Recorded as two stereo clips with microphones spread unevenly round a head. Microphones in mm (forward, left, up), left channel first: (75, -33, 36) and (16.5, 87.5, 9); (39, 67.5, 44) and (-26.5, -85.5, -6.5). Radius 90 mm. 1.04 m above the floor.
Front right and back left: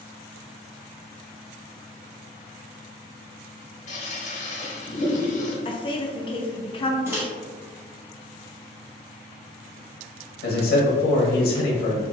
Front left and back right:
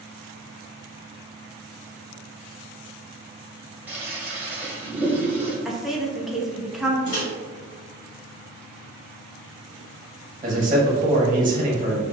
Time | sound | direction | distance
3.9 | a toilet flushing | 55° right | 1.0 m
5.7 | a woman speaking | 75° right | 0.6 m
7.1 | a microwave | 45° left | 1.7 m
10.4 | a man speaking | 50° right | 0.9 m